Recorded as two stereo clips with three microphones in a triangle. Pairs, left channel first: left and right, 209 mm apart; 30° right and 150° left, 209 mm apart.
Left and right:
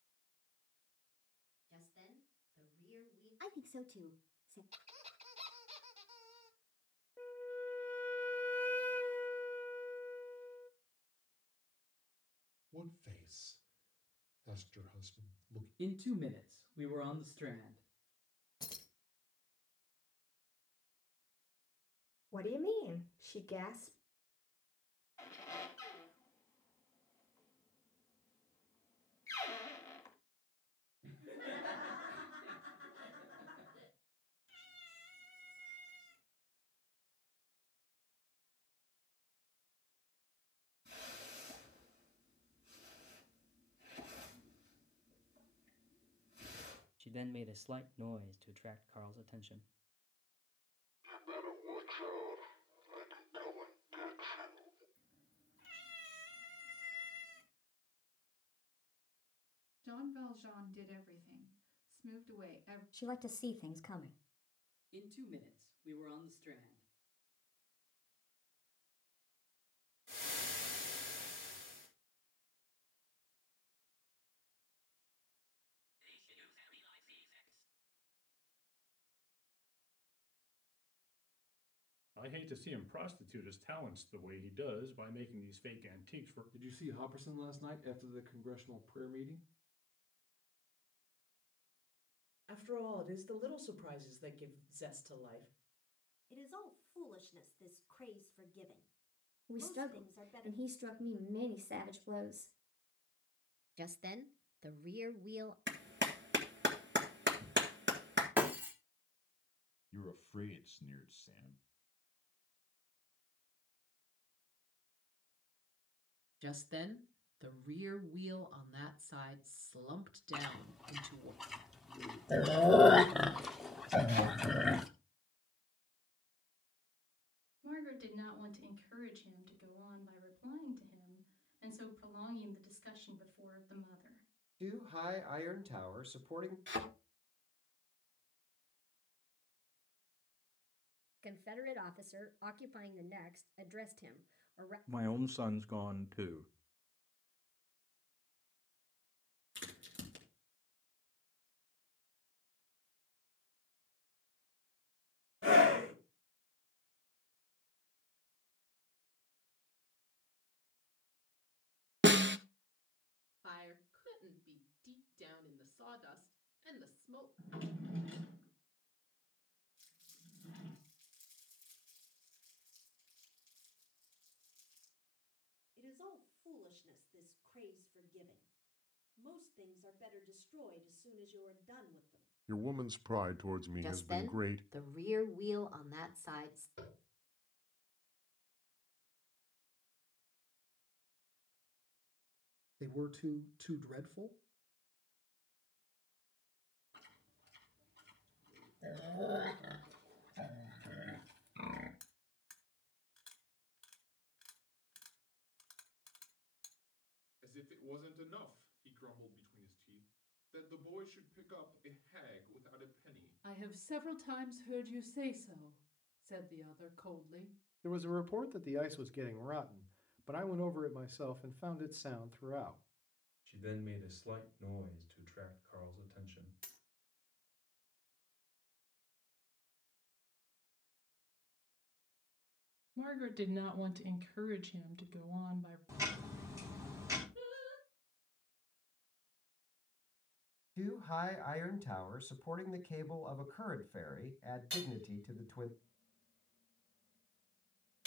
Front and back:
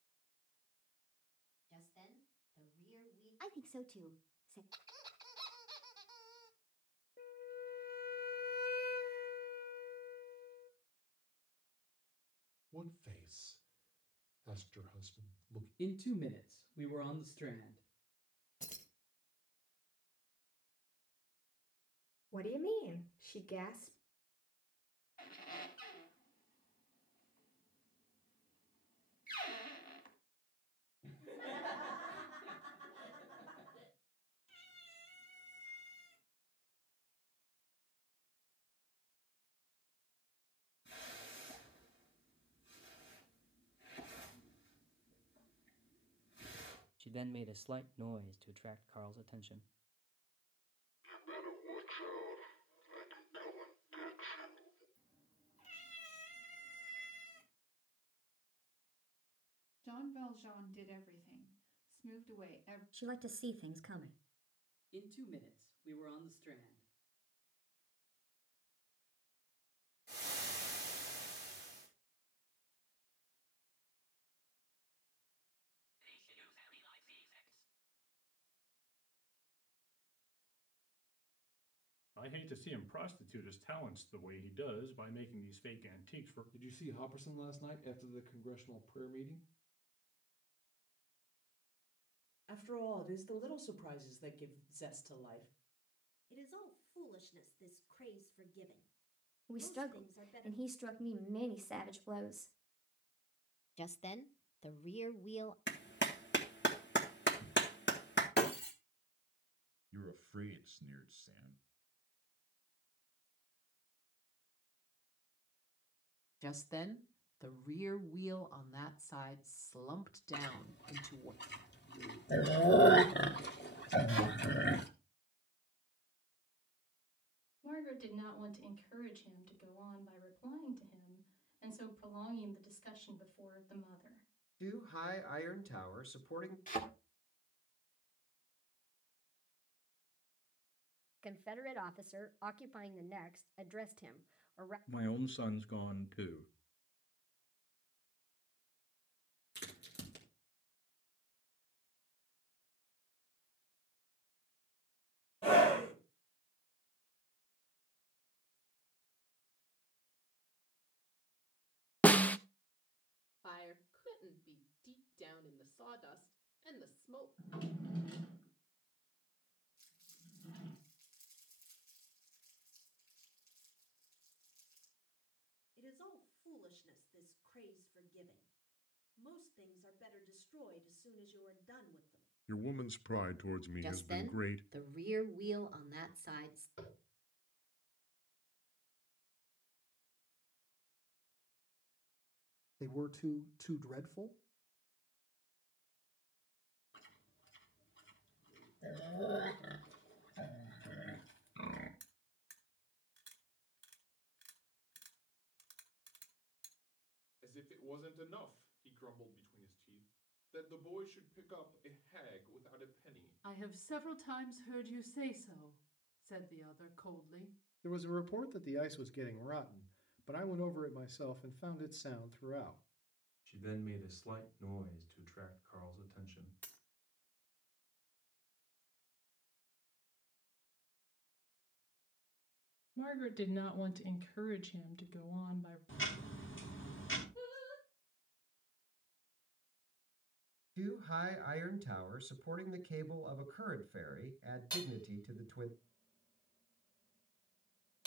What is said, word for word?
I think so too. Say. What face? Asked her husband. Look. In two minutes, we were on the Strand. What do you mean? She gasped. She then made a slight noise to attract Carl's attention. You better watch out. I can come and get you. Jean Valjean did everything. Smoothed away every... She liked to see things coming. In two minutes, we were on the Strand. I hate to see him prostitute his talents the way he does by making these fake antiques for... Did you see Hopperson last night after the congressional prayer meeting? After all, it is the little surprises that give zest to life. It is all foolishness, this craze for giving. We Most struggled, and he struck me many savage blows. Just then, the rear wheel... You're afraid, sneered Sam. Just then, the rear wheel on that side slumped down into what? Margaret did not want to encourage him to go on by replying to him, and so prolonging the discussion before the mother. Two high iron towers supporting... Confederate officer occupying the next addressed him. Ar- My own son's gone too. Fire couldn't be deep down in the sawdust and the smoke. It is all foolishness, this craze for giving. Most things are better destroyed as soon as you are done with them. Your woman's pride towards me Just has then, been great. The rear wheel on that side... They were too, too dreadful? As if it wasn't enough, he grumbled between his teeth, that the boy should pick up a hag without a penny. I have several times heard you say so, said the other coldly. There was a report that the ice was getting rotten, but I went over it myself and found it sound throughout. She then made a slight noise to attract Carl's attention. Margaret did not want to encourage him to go on by... Two high iron towers supporting the cable of a current ferry add dignity to the twin...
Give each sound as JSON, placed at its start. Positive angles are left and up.
{"t": 1.7, "sound": "a woman speaking", "azimuth_deg": -85, "distance_m": 9.5}
{"t": 3.4, "sound": "a woman speaking", "azimuth_deg": -115, "distance_m": 2.0}
{"t": 4.7, "sound": "a squeak", "azimuth_deg": -140, "distance_m": 2.5}
{"t": 7.2, "sound": "a flute", "azimuth_deg": 5, "distance_m": 0.7}
{"t": 12.7, "sound": "a man speaking", "azimuth_deg": -125, "distance_m": 2.0}
{"t": 15.8, "sound": "a man speaking", "azimuth_deg": -70, "distance_m": 1.7}
{"t": 18.6, "sound": "keys jangling", "azimuth_deg": 20, "distance_m": 1.6}
{"t": 22.3, "sound": "a woman speaking", "azimuth_deg": 15, "distance_m": 1.2}
{"t": 25.2, "sound": "a squeak", "azimuth_deg": 15, "distance_m": 2.0}
{"t": 31.0, "sound": "laughter", "azimuth_deg": -85, "distance_m": 8.0}
{"t": 34.5, "sound": "a cat meowing", "azimuth_deg": -90, "distance_m": 6.5}
{"t": 40.9, "sound": "a whoosh", "azimuth_deg": -55, "distance_m": 6.0}
{"t": 47.0, "sound": "a man speaking", "azimuth_deg": -145, "distance_m": 0.8}
{"t": 51.0, "sound": "laughter", "azimuth_deg": -20, "distance_m": 2.5}
{"t": 55.0, "sound": "a cat meowing", "azimuth_deg": -85, "distance_m": 4.0}
{"t": 59.8, "sound": "a woman speaking", "azimuth_deg": -85, "distance_m": 4.5}
{"t": 62.9, "sound": "a woman speaking", "azimuth_deg": 160, "distance_m": 1.4}
{"t": 64.9, "sound": "a man speaking", "azimuth_deg": -55, "distance_m": 5.0}
{"t": 70.1, "sound": "frying", "azimuth_deg": -70, "distance_m": 5.0}
{"t": 76.0, "sound": "whispering", "azimuth_deg": -115, "distance_m": 2.5}
{"t": 82.2, "sound": "a man speaking", "azimuth_deg": -55, "distance_m": 2.0}
{"t": 86.5, "sound": "a man speaking", "azimuth_deg": -85, "distance_m": 1.8}
{"t": 92.5, "sound": "a woman speaking", "azimuth_deg": -70, "distance_m": 5.0}
{"t": 96.3, "sound": "a woman speaking", "azimuth_deg": 10, "distance_m": 3.0}
{"t": 99.5, "sound": "a woman speaking", "azimuth_deg": -120, "distance_m": 2.0}
{"t": 103.8, "sound": "a woman speaking", "azimuth_deg": -80, "distance_m": 0.7}
{"t": 105.7, "sound": "a clap", "azimuth_deg": -60, "distance_m": 1.6}
{"t": 108.4, "sound": "breaking glass", "azimuth_deg": -10, "distance_m": 1.8}
{"t": 109.9, "sound": "a man speaking", "azimuth_deg": 150, "distance_m": 1.0}
{"t": 116.4, "sound": "a woman speaking", "azimuth_deg": -105, "distance_m": 1.6}
{"t": 120.3, "sound": "chewing", "azimuth_deg": 0, "distance_m": 1.2}
{"t": 124.1, "sound": "a thud", "azimuth_deg": -50, "distance_m": 5.5}
{"t": 127.6, "sound": "a woman speaking", "azimuth_deg": -80, "distance_m": 8.5}
{"t": 134.6, "sound": "a man speaking", "azimuth_deg": -25, "distance_m": 1.8}
{"t": 136.7, "sound": "a thud", "azimuth_deg": -75, "distance_m": 2.0}
{"t": 141.2, "sound": "a woman speaking", "azimuth_deg": -125, "distance_m": 1.1}
{"t": 144.9, "sound": "a man speaking", "azimuth_deg": -15, "distance_m": 0.8}
{"t": 149.6, "sound": "a crack", "azimuth_deg": -65, "distance_m": 3.0}
{"t": 155.4, "sound": "a scream", "azimuth_deg": -90, "distance_m": 7.5}
{"t": 162.0, "sound": "a snare drum", "azimuth_deg": -115, "distance_m": 0.6}
{"t": 163.4, "sound": "a woman speaking", "azimuth_deg": -95, "distance_m": 3.5}
{"t": 167.4, "sound": "a drawer", "azimuth_deg": -100, "distance_m": 6.5}
{"t": 169.8, "sound": "crumpling", "azimuth_deg": -70, "distance_m": 6.5}
{"t": 175.8, "sound": "a woman speaking", "azimuth_deg": -40, "distance_m": 4.5}
{"t": 182.5, "sound": "a man speaking", "azimuth_deg": -20, "distance_m": 0.6}
{"t": 183.8, "sound": "a woman speaking", "azimuth_deg": -165, "distance_m": 1.6}
{"t": 186.8, "sound": "tapping", "azimuth_deg": -55, "distance_m": 6.5}
{"t": 192.8, "sound": "a man speaking", "azimuth_deg": -105, "distance_m": 1.6}
{"t": 196.9, "sound": "chewing", "azimuth_deg": -55, "distance_m": 1.5}
{"t": 202.0, "sound": "cutlery clinking", "azimuth_deg": 175, "distance_m": 1.9}
{"t": 207.4, "sound": "a man speaking", "azimuth_deg": -90, "distance_m": 5.0}
{"t": 213.4, "sound": "a woman speaking", "azimuth_deg": -45, "distance_m": 2.5}
{"t": 217.8, "sound": "a man speaking", "azimuth_deg": -10, "distance_m": 1.4}
{"t": 223.5, "sound": "a man speaking", "azimuth_deg": -70, "distance_m": 7.0}
{"t": 226.6, "sound": "a dropped coin", "azimuth_deg": -110, "distance_m": 1.5}
{"t": 233.0, "sound": "a woman speaking", "azimuth_deg": -55, "distance_m": 1.9}
{"t": 235.9, "sound": "ticking", "azimuth_deg": -15, "distance_m": 2.5}
{"t": 237.3, "sound": "singing", "azimuth_deg": -100, "distance_m": 7.0}
{"t": 240.8, "sound": "a man speaking", "azimuth_deg": 170, "distance_m": 1.8}
{"t": 244.7, "sound": "hammering", "azimuth_deg": -100, "distance_m": 4.0}